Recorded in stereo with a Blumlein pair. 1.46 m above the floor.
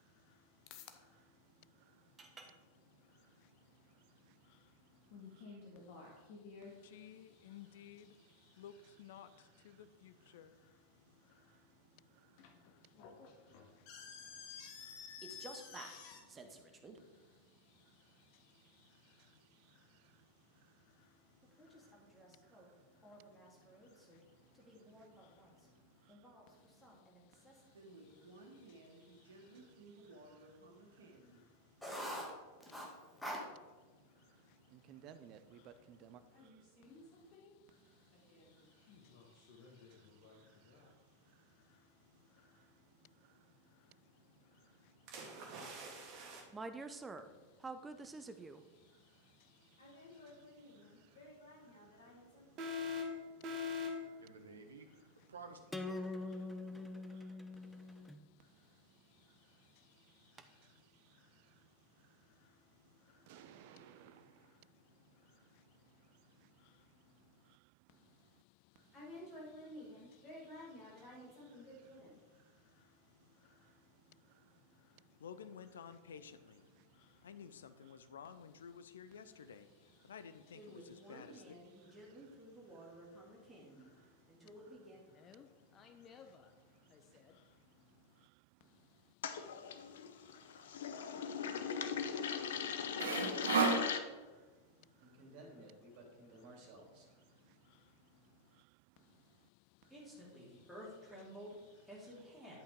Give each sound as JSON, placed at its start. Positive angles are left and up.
{"t": 0.7, "sound": "a pop", "azimuth_deg": 40, "distance_m": 0.9}
{"t": 2.2, "sound": "a clink", "azimuth_deg": -20, "distance_m": 1.3}
{"t": 5.1, "sound": "a woman speaking", "azimuth_deg": 50, "distance_m": 1.9}
{"t": 6.8, "sound": "a woman speaking", "azimuth_deg": 55, "distance_m": 0.6}
{"t": 12.4, "sound": "a squeak", "azimuth_deg": 45, "distance_m": 1.5}
{"t": 15.2, "sound": "a man speaking", "azimuth_deg": -20, "distance_m": 1.4}
{"t": 21.4, "sound": "a woman speaking", "azimuth_deg": 5, "distance_m": 3.5}
{"t": 27.7, "sound": "a woman speaking", "azimuth_deg": -65, "distance_m": 2.0}
{"t": 31.8, "sound": "writing", "azimuth_deg": 5, "distance_m": 2.0}
{"t": 34.7, "sound": "a man speaking", "azimuth_deg": -40, "distance_m": 0.7}
{"t": 36.3, "sound": "a woman speaking", "azimuth_deg": 35, "distance_m": 4.5}
{"t": 38.8, "sound": "a man speaking", "azimuth_deg": 50, "distance_m": 1.6}
{"t": 45.1, "sound": "a splash", "azimuth_deg": -40, "distance_m": 2.0}
{"t": 46.5, "sound": "a woman speaking", "azimuth_deg": -15, "distance_m": 0.8}
{"t": 49.8, "sound": "a woman speaking", "azimuth_deg": 65, "distance_m": 5.0}
{"t": 52.6, "sound": "an alarm", "azimuth_deg": -35, "distance_m": 1.9}
{"t": 54.2, "sound": "a man speaking", "azimuth_deg": -65, "distance_m": 1.3}
{"t": 55.7, "sound": "a guitar", "azimuth_deg": 0, "distance_m": 0.8}
{"t": 60.4, "sound": "tapping", "azimuth_deg": -20, "distance_m": 0.8}
{"t": 63.2, "sound": "an explosion", "azimuth_deg": -50, "distance_m": 0.6}
{"t": 68.9, "sound": "a woman speaking", "azimuth_deg": 30, "distance_m": 5.5}
{"t": 75.2, "sound": "a man speaking", "azimuth_deg": 65, "distance_m": 0.7}
{"t": 80.5, "sound": "a woman speaking", "azimuth_deg": -5, "distance_m": 3.0}
{"t": 85.1, "sound": "a man speaking", "azimuth_deg": 25, "distance_m": 0.7}
{"t": 89.2, "sound": "a toilet flushing", "azimuth_deg": 60, "distance_m": 0.7}
{"t": 93.0, "sound": "sawing", "azimuth_deg": -65, "distance_m": 1.3}
{"t": 95.0, "sound": "a man speaking", "azimuth_deg": -45, "distance_m": 3.0}
{"t": 99.9, "sound": "a man speaking", "azimuth_deg": 5, "distance_m": 4.0}